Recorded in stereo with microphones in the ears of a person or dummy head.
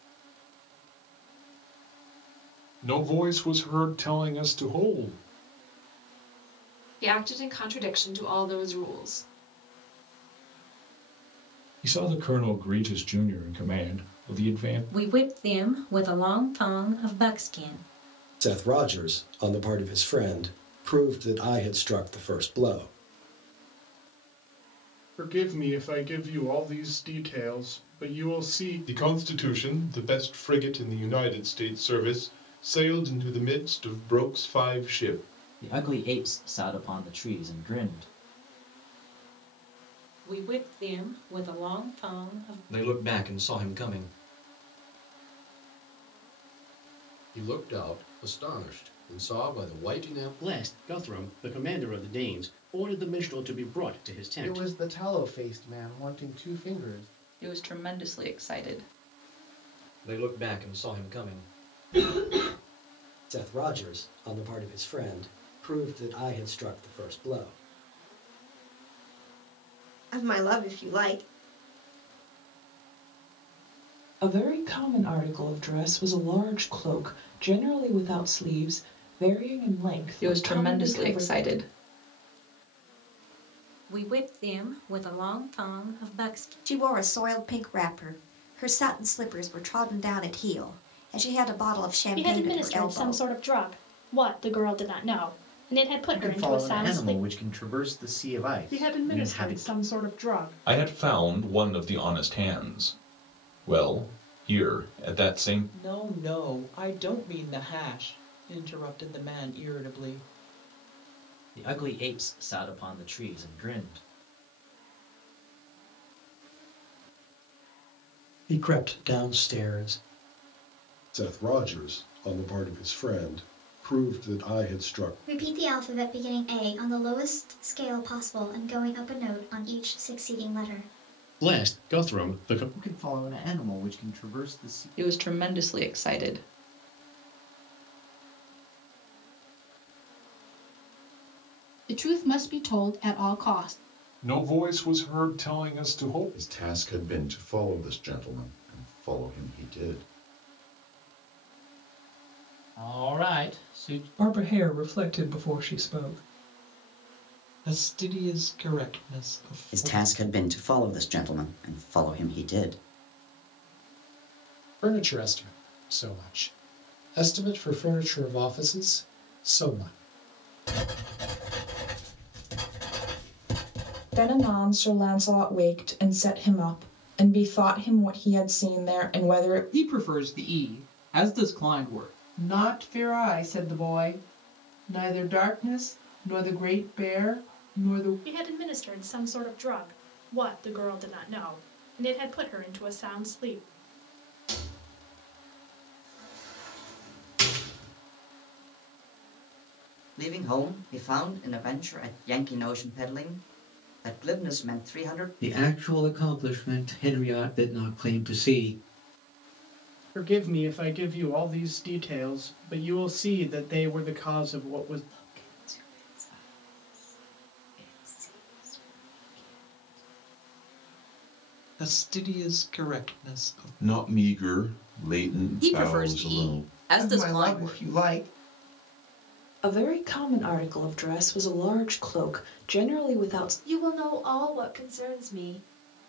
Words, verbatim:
No voice was heard telling us to hold. He acted in contradiction to all those rules. He saw the colonel greet his junior in command of the advance. We whipped them with a long thong of buckskin. Seth Rogers, on the part of his friend, proved that I had struck the first blow. Forgive me if I give you all these details, but you will see. The Constitution, the best frigate in the United States service, sailed into the midst of Broke's five ship. The ugly apes sat upon the trees and grinned. We whipped them with a long thong of... They looked back and saw him coming. He looked out, astonished, and saw by the whiting out. Last, Guthrum, the commander of the Danes, ordered the minstrel to be brought to his tent. It was the tallow-faced man wanting two fingers. He was tremendously excited. They looked back and saw him coming. Seth Rogers, on the part of his friend, proved that I had struck the first blow. Of my love, if you like. A very common article of dress was a large cloak, generally without sleeves, varying in length. He was tremendously excited. We whipped them with a long thong of buckskin. She wore a soiled pink wrapper. Her satin slippers were trodden down at heel, and she had a bottle of champagne at her elbow. He had administered some sort of drug. What, the girl did not know. And it had put her into a sound sleep. An animal which can traverse the sea of ice. He had administered some sort of drug. I had found one of the honest hands. Well, here, at that same... No, no, I don't mean the hash, interrupted the man irritably. The ugly apes sat upon the trees and grinned. He crept downstairs. Seth Rogers, on the part of his friend, proved that I had struck. Repeat the alphabet beginning A on the lowest scale possible and going up a note on each succeeding letter. Last, Guthrum, the... Who can follow an animal which can traverse the sea? He was tremendously excited. The truth must be told at all costs. No voice was heard telling us to hold. His task had been to follow this gentleman, and follow him he did. All right. Suit. Barbara Hare reflected before she spoke. Fastidious correctness of... His task had been to follow this gentleman, and follow him he did. Furniture estimate, so much. Estimate for furniture of offices, so much. Then anon Sir Lancelot waked and set him up, and bethought him what he had seen there, and whether it... He prefers the E, as does Klindworth. Not fear I, said the boy. Neither darkness, nor the great bear, nor the... He had administered some sort of drug. What, the girl did not know, and it had put her into a sound sleep. Leaving home, he found an adventure at Yankee Notion peddling. That glibness meant three hundred... The actual accomplishment Henriot did not claim to see. Forgive me if I give you all these details, but you will see that they were the cause of what was... Look into its eyes. It sees fastidious correctness of... Not meager, latent he prefers E, as does mine, if you like. A very common article of dress was a large cloak, generally without... You will know all what concerns me.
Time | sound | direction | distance
2.8 | a man speaking | 30° left (ahead or behind) | 0.8 m
7.0 | a woman speaking | 60° left (ahead or behind) | 1.0 m
11.8 | a man speaking | 40° right (ahead or behind) | 1.1 m
14.9 | a woman speaking | 85° right | 0.8 m
18.4 | a man speaking | 45° right (ahead or behind) | 0.7 m
25.2 | a man speaking | 5° left (ahead or behind) | 0.6 m
28.9 | a man speaking | 35° left (ahead or behind) | 1.0 m
35.6 | a man speaking | 40° left (ahead or behind) | 1.1 m
40.2 | a woman speaking | 40° right (ahead or behind) | 0.8 m
42.7 | a man speaking | 40° left (ahead or behind) | 1.1 m
47.3 | a man speaking | 55° left (ahead or behind) | 0.9 m
50.4 | a man speaking | centre (ahead or behind) | 0.6 m
54.4 | a man speaking | 35° left (ahead or behind) | 1.0 m
57.4 | a woman speaking | 5° right (ahead or behind) | 0.9 m
60.0 | a man speaking | 35° right (ahead or behind) | 0.9 m
61.9 | a cough | 50° right (ahead or behind) | 1.1 m
63.3 | a man speaking | 15° right (ahead or behind) | 0.7 m
70.1 | a woman speaking | 65° right (ahead or behind) | 0.7 m
74.2 | a woman speaking | 20° right (ahead or behind) | 1.0 m
80.2 | a woman speaking | 5° right (ahead or behind) | 0.7 m
83.9 | a woman speaking | 80° right | 0.7 m
86.7 | a woman speaking | 65° left (ahead or behind) | 0.6 m
92.2 | a woman speaking | 30° left (ahead or behind) | 0.6 m
96.1 | a man speaking | centre (ahead or behind) | 0.5 m
98.7 | a woman speaking | 60° left (ahead or behind) | 0.6 m
100.7 | a man speaking | 30° right (ahead or behind) | 1.0 m
105.7 | a woman speaking | 20° left (ahead or behind) | 0.8 m
111.5 | a man speaking | 45° left (ahead or behind) | 1.1 m
118.5 | a man speaking | 65° left (ahead or behind) | 0.6 m
121.1 | a man speaking | 20° left (ahead or behind) | 0.6 m
125.3 | a woman speaking | 55° right (ahead or behind) | 0.8 m
131.4 | a man speaking | 45° left (ahead or behind) | 0.5 m
132.8 | a man speaking | 35° left (ahead or behind) | 1.2 m
135.0 | a woman speaking | 45° right (ahead or behind) | 0.5 m
141.9 | a woman speaking | 50° left (ahead or behind) | 1.2 m
144.2 | a man speaking | 25° left (ahead or behind) | 0.8 m
146.3 | a man speaking | 40° right (ahead or behind) | 0.7 m
152.8 | a man speaking | 35° left (ahead or behind) | 1.2 m
154.2 | a woman speaking | 35° right (ahead or behind) | 1.2 m
157.7 | a woman speaking | 40° right (ahead or behind) | 1.1 m
159.7 | a man speaking | 70° left (ahead or behind) | 0.6 m
164.8 | a man speaking | 60° left (ahead or behind) | 1.0 m
170.7 | writing | 20° left (ahead or behind) | 0.8 m
174.2 | a woman speaking | 50° left (ahead or behind) | 1.1 m
179.7 | a woman speaking | 55° right (ahead or behind) | 1.1 m
182.4 | a woman speaking | 40° left (ahead or behind) | 1.2 m
188.2 | a woman speaking | 80° right | 0.7 m
194.5 | a rattle | 65° right (ahead or behind) | 0.6 m
200.2 | a man speaking | 60° left (ahead or behind) | 1.0 m
205.4 | a man speaking | 35° left (ahead or behind) | 0.5 m
210.2 | a man speaking | 10° right (ahead or behind) | 0.5 m
215.1 | whispering | 40° left (ahead or behind) | 1.1 m
221.8 | a woman speaking | 50° left (ahead or behind) | 0.6 m
223.8 | a man speaking | 45° left (ahead or behind) | 1.0 m
225.6 | a woman speaking | 75° right (ahead or behind) | 0.6 m
227.0 | a woman speaking | 45° left (ahead or behind) | 1.2 m
229.6 | a woman speaking | 55° left (ahead or behind) | 0.7 m
233.7 | a woman speaking | 65° right (ahead or behind) | 0.9 m